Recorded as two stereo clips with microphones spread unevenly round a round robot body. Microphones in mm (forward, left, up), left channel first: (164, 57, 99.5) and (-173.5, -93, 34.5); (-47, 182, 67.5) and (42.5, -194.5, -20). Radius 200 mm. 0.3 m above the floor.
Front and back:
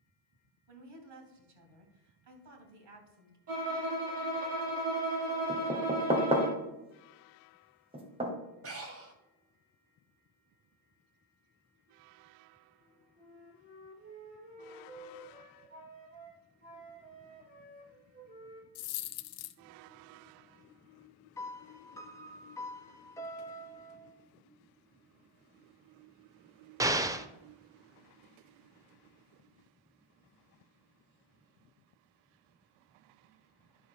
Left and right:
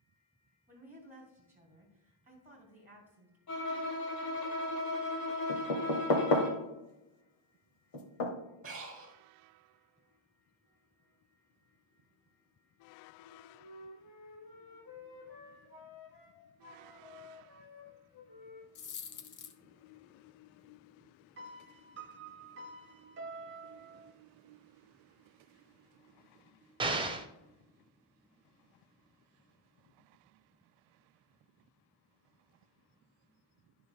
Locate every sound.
0.7 s a woman speaking: 150° right, 2.5 m
3.5 s a violin: 150° left, 2.5 m
5.5 s knocking: 140° left, 1.3 m
8.6 s breathing: 130° right, 2.0 m
13.2 s a flute: 140° left, 4.5 m
18.8 s a dropped coin: 40° left, 0.5 m
21.4 s a piano: 65° right, 0.6 m
26.8 s an explosion: 105° right, 0.5 m